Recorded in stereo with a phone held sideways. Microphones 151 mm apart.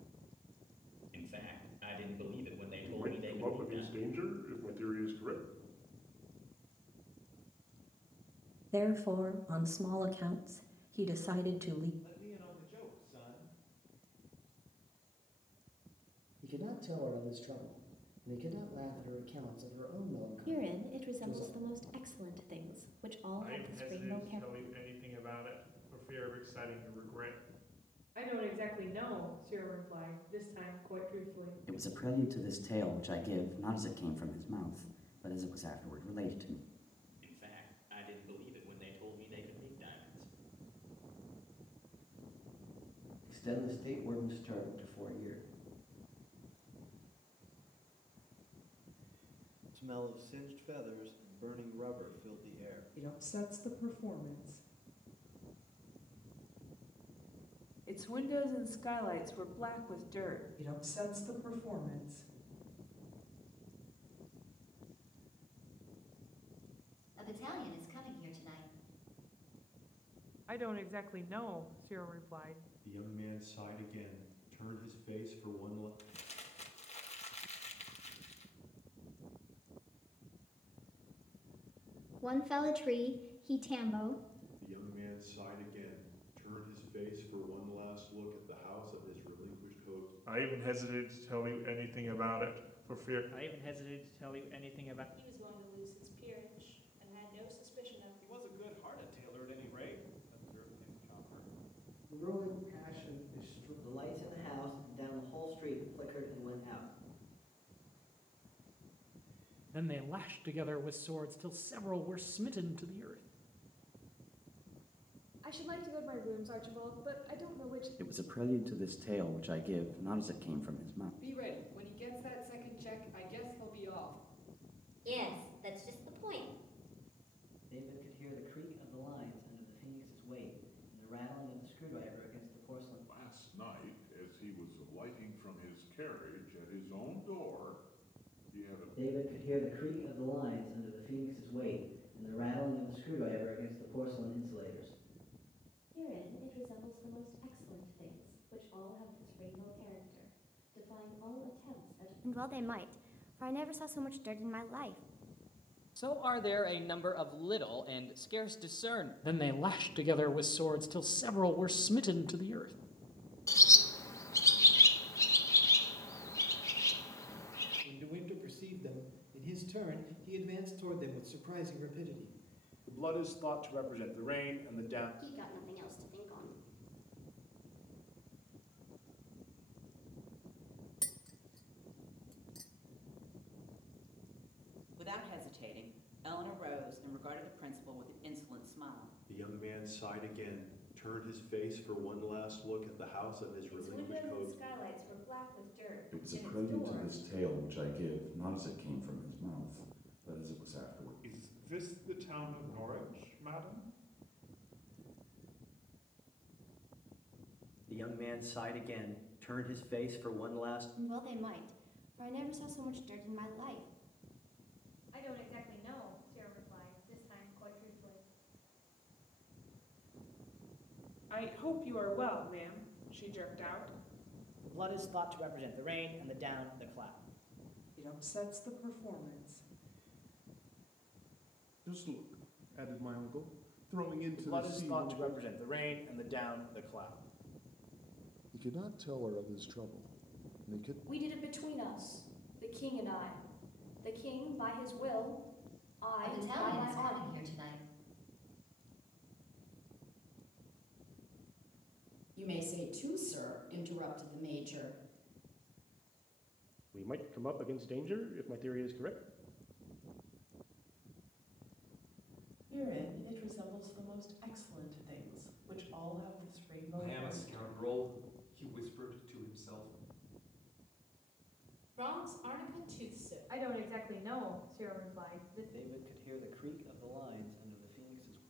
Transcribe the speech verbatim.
In fact, I didn't believe it when they told me they could come up with this danger if my theory is correct. Therefore, on small accounts, he decided to leave. Let me in on the joke, son. He could not tell her of his trouble, and he could not laugh at her accounts of her own melancholy. Herein it resembles the most excellent things, which all have this rainbow character. I am hesitant to tell you anything about it, for fear of exciting your regret. I don't exactly know, Cyril replied, this time quite truthfully. It was a prelude to this tale which I give, not as it came from his mouth, but as it was afterward related to me. In fact, I didn't believe it when they told me they could make diamonds. Extend the state warden's term to four years. The smell of singed feathers and burning rubber filled the air. It upsets the performance. Its windows and skylights were black with dirt. It upsets the performance. A battalion is coming here tonight. I don't exactly know, Cyril replied. The young man sighed again, turned his face for one look. One fell a tree, he tambo. The young man sighed again, turned his face for one last look at the house of his relinquished host. I even hesitated to tell you anything about it, for fear. I even hesitated to tell you anything about it. He was going to lose his peerage, and had no suspicion of it. He was a good-hearted tailor at any rate, observed King Chopper. Ruling passion destroyed. The lights in the house and down the whole street flickered and went out. Then they lashed together with swords till several were smitten to the earth. I should like to go to my rooms, Archibald, but I don't know which... It was a prelude to this tale which I give, not as it came from his mouth. Be ready. When he gets that second check, I guess he'll be off. Yes, that's just the point. David could hear the creak of the lines under the Phoenix's weight and the rattling of the screwdriver against the porcelain. Last night, as he was alighting from his carriage at his own door, he had a... David could hear the creak of the lines under the Phoenix's weight and the rattling of the screwdriver against the porcelain insulators. Herein it resembles the most excellent things, which all have this rainbow character, defying all attempts at... And well they might, for I never saw so much dirt in my life. So are there a number of little and scarce discerned. Then they lashed together with swords till several were smitten to the earth. When De Winter perceived them, in his turn, he advanced toward them with surprising rapidity. The blood is thought to represent the rain and the damp. He got nothing else to think on. Without hesitating, Eleanor rose and regarded the principal with an insolent smile. The young man sighed again, turned his face for one last look at the house of his relinquished host. Its windows and skylights were black with dirt. It was a prelude to this tale which I give, not as it came from his mouth, but as it was afterward. Is this the town of Norwich, madam? The young man sighed again, turned his face for one last... Well, they might, for I never saw so much dirt in my life. I don't exactly know, Cyril replied, this time quite truthfully. I hope you are well, ma'am, she jerked out. The blood is thought to represent the rain and the down the cloud. It upsets the performance. Just look, added my uncle, throwing into the, the blood is thought to represent the rain and the down the cloud. He could not tell her of his trouble. And he could... We did it between us, the king and I. The king by his will, I by my honor. The battalion is coming here tonight. You may say too, sir, interrupted the major. We might come up against danger if my theory is correct. Herein it resembles the most excellent things, which all have this rainbow. I am a scoundrel, he whispered to himself. Bronze arnica toothsome. I don't exactly know, Cyril replied. David could hear the creak of the lines under the Phoenix's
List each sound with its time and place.
1.1 s a man speaking: 75° right (ahead or behind), 3 m
2.8 s a man speaking: 15° right (ahead or behind), 2.5 m
8.7 s a woman speaking: 20° right (ahead or behind), 0.9 m
12.0 s a man speaking: 35° left (ahead or behind), 2.5 m
16.4 s a man speaking: 60° right (ahead or behind), 2.5 m
20.5 s a woman speaking: 60° right (ahead or behind), 1.2 m
23.4 s a man speaking: 10° right (ahead or behind), 3 m
28.1 s a woman speaking: 70° right (ahead or behind), 2.5 m
31.7 s a man speaking: 20° left (ahead or behind), 1.6 m
37.2 s a man speaking: 75° right (ahead or behind), 2.5 m
43.2 s a man speaking: 30° left (ahead or behind), 5.5 m
49.8 s a man speaking: 55° right (ahead or behind), 1.3 m
53.0 s a woman speaking: 55° left (ahead or behind), 1.0 m
57.9 s a woman speaking: 25° left (ahead or behind), 1.3 m
60.6 s a woman speaking: centre (ahead or behind), 5.5 m
67.2 s a woman speaking: 25° left (ahead or behind), 5.5 m
70.5 s a woman speaking: 10° right (ahead or behind), 0.6 m
72.8 s a man speaking: 55° left (ahead or behind), 3 m
76.0 s crumpling: 45° left (ahead or behind), 1.1 m
82.2 s a woman speaking: 5° right (ahead or behind), 0.9 m
84.6 s a man speaking: 70° right (ahead or behind), 2.5 m
90.3 s a man speaking: 20° right (ahead or behind), 1.0 m
93.3 s a man speaking: 5° left (ahead or behind), 0.6 m
95.2 s a woman speaking: 70° right (ahead or behind), 3 m
98.2 s a man speaking: 55° left (ahead or behind), 2 m
102.1 s a man speaking: 20° right (ahead or behind), 5.5 m
103.8 s a man speaking: 45° left (ahead or behind), 5.5 m
109.7 s a man speaking: 15° right (ahead or behind), 0.6 m
115.4 s a woman speaking: 30° right (ahead or behind), 1.0 m
118.0 s a man speaking: 15° right (ahead or behind), 0.7 m
121.2 s a man speaking: 75° left (ahead or behind), 2.5 m
125.0 s a woman speaking: 70° right (ahead or behind), 3 m
127.7 s a man speaking: 50° left (ahead or behind), 4 m
133.1 s a man speaking: 70° left (ahead or behind), 1.4 m
139.0 s a man speaking: 45° left (ahead or behind), 4 m
145.9 s a woman speaking: 45° left (ahead or behind), 4 m
152.2 s a woman speaking: 15° right (ahead or behind), 0.5 m
156.0 s a man speaking: 30° left (ahead or behind), 0.5 m
159.2 s a man speaking: 30° left (ahead or behind), 0.7 m
163.5 s a bird: 20° left (ahead or behind), 0.6 m
167.8 s a man speaking: 80° right, 1.7 m
172.9 s a man speaking: 45° left (ahead or behind), 1.5 m
175.2 s a woman speaking: 65° left (ahead or behind), 2.5 m
181.0 s tapping: 5° left (ahead or behind), 0.7 m
185.0 s a woman speaking: 40° right (ahead or behind), 1.5 m
189.3 s a man speaking: 55° left (ahead or behind), 2 m
193.7 s a woman speaking: 55° left (ahead or behind), 4.5 m
196.1 s a man speaking: 15° right (ahead or behind), 3 m
201.2 s a man speaking: 55° right (ahead or behind), 1.8 m
207.9 s a man speaking: 10° left (ahead or behind), 1.8 m
211.0 s a woman speaking: 50° right (ahead or behind), 1.6 m
215.1 s a woman speaking: 40° left (ahead or behind), 4 m
221.3 s a woman speaking: 50° left (ahead or behind), 1.7 m
224.7 s a man speaking: 50° right (ahead or behind), 1.1 m
228.0 s a woman speaking: 35° left (ahead or behind), 1.8 m
231.9 s a man speaking: 40° right (ahead or behind), 0.8 m
234.4 s a man speaking: 35° left (ahead or behind), 1.2 m
238.5 s a man speaking: 30° right (ahead or behind), 0.6 m
241.1 s a woman speaking: 70° left (ahead or behind), 2.5 m
246.2 s a woman speaking: 25° right (ahead or behind), 5 m
252.4 s a woman speaking: 70° right (ahead or behind), 2.5 m
256.9 s a man speaking: 5° right (ahead or behind), 0.6 m
262.7 s a woman speaking: 25° right (ahead or behind), 4.5 m
267.0 s a man speaking: 40° left (ahead or behind), 6 m
272.0 s a woman speaking: 50° right (ahead or behind), 3.5 m
273.5 s a woman speaking: 25° right (ahead or behind), 3 m
275.7 s a man speaking: 40° right (ahead or behind), 1.4 m